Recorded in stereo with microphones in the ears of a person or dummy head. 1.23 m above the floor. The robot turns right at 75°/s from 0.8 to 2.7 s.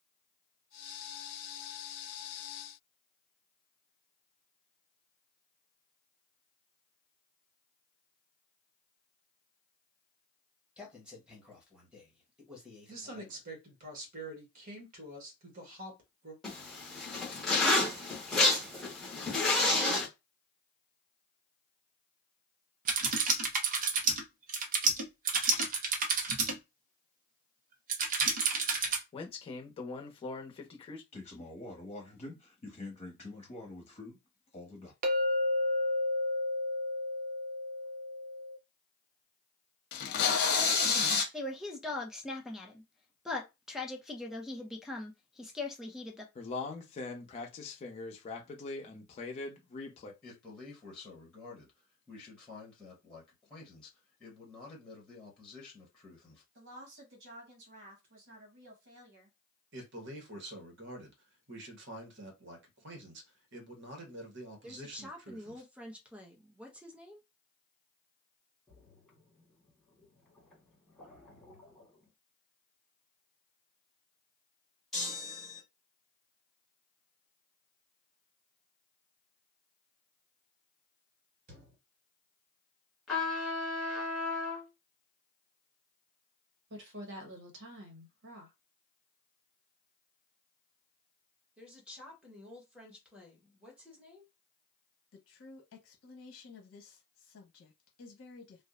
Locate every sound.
10.8 s a man speaking: 5° right (ahead or behind), 1.3 m
12.9 s a woman speaking: 50° right (ahead or behind), 1.3 m
16.4 s a zipper: 5° left (ahead or behind), 0.6 m
22.9 s typing on a keyboard: 50° right (ahead or behind), 0.5 m
29.1 s a man speaking: 30° left (ahead or behind), 0.6 m
31.1 s a man speaking: 35° left (ahead or behind), 0.9 m
35.0 s a clink: 50° right (ahead or behind), 0.5 m
39.9 s tape being pulled: 65° left (ahead or behind), 0.8 m
41.3 s a woman speaking: 5° right (ahead or behind), 0.5 m
46.4 s a man speaking: 30° left (ahead or behind), 0.6 m
50.2 s a man speaking: centre (ahead or behind), 1.1 m
56.5 s a woman speaking: 70° right (ahead or behind), 1.2 m
59.7 s a man speaking: 60° right (ahead or behind), 0.9 m
64.6 s a woman speaking: 10° right (ahead or behind), 0.5 m
68.7 s a splash: centre (ahead or behind), 1.4 m
74.9 s a chime: centre (ahead or behind), 1.4 m
81.5 s a thud: 55° right (ahead or behind), 1.4 m
83.1 s a trumpet: centre (ahead or behind), 1.5 m
86.7 s a woman speaking: 70° right (ahead or behind), 1.0 m
91.6 s a woman speaking: 5° right (ahead or behind), 1.2 m
95.1 s a woman speaking: 70° left (ahead or behind), 1.1 m